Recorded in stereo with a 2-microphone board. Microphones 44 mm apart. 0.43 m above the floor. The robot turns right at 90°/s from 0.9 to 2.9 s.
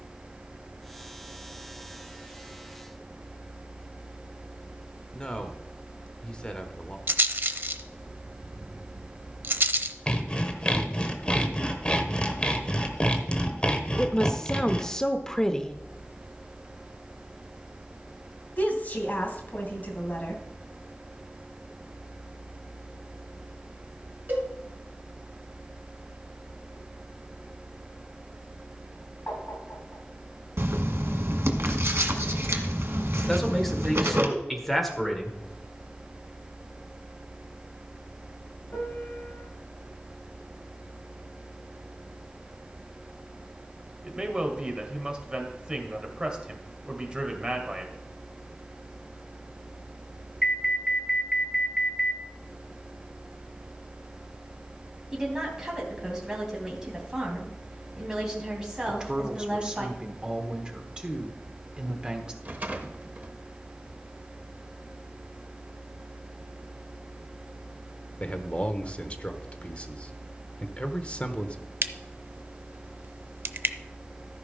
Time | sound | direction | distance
5.1 | a man speaking | 20° left (ahead or behind) | 1.1 m
7.1 | a rattle | 55° right (ahead or behind) | 0.6 m
10.1 | sawing | 25° left (ahead or behind) | 1.0 m
14.0 | a woman speaking | 15° left (ahead or behind) | 0.8 m
18.6 | a woman speaking | 35° left (ahead or behind) | 3 m
24.3 | a cowbell | 45° right (ahead or behind) | 3.5 m
29.3 | tapping | 55° left (ahead or behind) | 3.5 m
30.6 | writing | 75° right (ahead or behind) | 1.4 m
33.3 | a man speaking | centre (ahead or behind) | 1.7 m
38.7 | a piano | 55° left (ahead or behind) | 5 m
44.0 | a man speaking | 20° right (ahead or behind) | 1.9 m
50.4 | an alarm | 10° left (ahead or behind) | 0.8 m
55.1 | a woman speaking | 15° right (ahead or behind) | 3 m
58.9 | a woman speaking | 20° right (ahead or behind) | 1.3 m
62.4 | a rattle | 40° right (ahead or behind) | 0.9 m
68.2 | a man speaking | 30° left (ahead or behind) | 0.9 m
71.8 | a crack | 55° right (ahead or behind) | 0.6 m